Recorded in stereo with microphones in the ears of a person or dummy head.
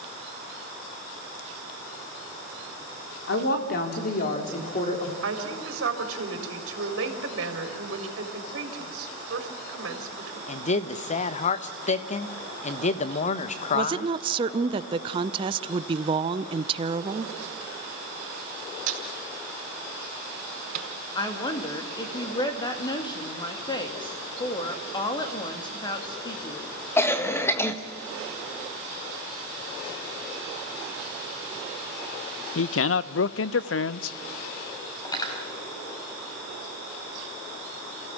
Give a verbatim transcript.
I walked down to the yard in quarter of... I take this opportunity to relate the manner in which an acquaintance first commenced between... And did the sad hearts thicken? And did the mourners cry? Was it not certain that the contest would be long and terrible? I wondered if he read that notion in my face, for, all at once, without speaking... He cannot brook interference.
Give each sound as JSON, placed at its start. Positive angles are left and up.
{"t": 3.3, "sound": "a woman speaking", "side_deg": 70, "distance_m": 3.5}
{"t": 5.2, "sound": "a woman speaking", "side_deg": -80, "distance_m": 4.0}
{"t": 10.5, "sound": "a man speaking", "side_deg": 40, "distance_m": 1.2}
{"t": 13.7, "sound": "a woman speaking", "side_deg": -30, "distance_m": 0.7}
{"t": 18.9, "sound": "a squeak", "side_deg": -50, "distance_m": 5.0}
{"t": 21.1, "sound": "a woman speaking", "side_deg": 25, "distance_m": 2.5}
{"t": 27.0, "sound": "a cough", "side_deg": 10, "distance_m": 1.4}
{"t": 32.5, "sound": "a man speaking", "side_deg": 70, "distance_m": 0.7}
{"t": 35.0, "sound": "cutlery clinking", "side_deg": 25, "distance_m": 4.0}